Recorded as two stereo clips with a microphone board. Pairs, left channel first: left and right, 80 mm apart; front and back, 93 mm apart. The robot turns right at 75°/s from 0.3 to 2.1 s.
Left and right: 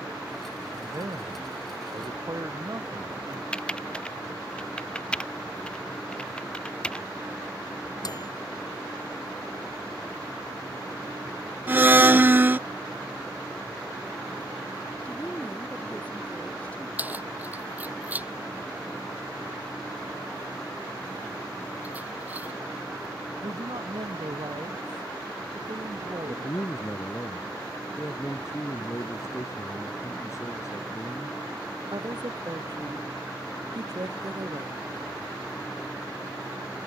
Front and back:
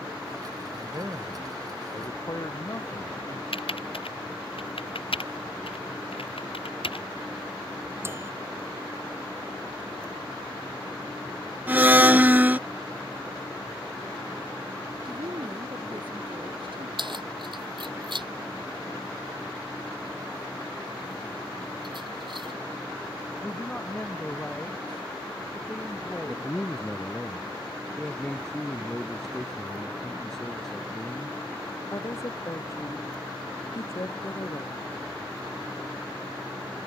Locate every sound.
0.7 s a man speaking: 155° right; by 3.4 s 50° right
3.5 s typing on a keyboard: 10° left
8.0 s a microwave: 120° left
11.7 s a blender: 125° right
15.1 s a woman speaking: 160° left
17.0 s keys jangling: 160° right
23.4 s a man speaking: 80° right
26.3 s a man speaking: 80° left
31.9 s a woman speaking: 55° right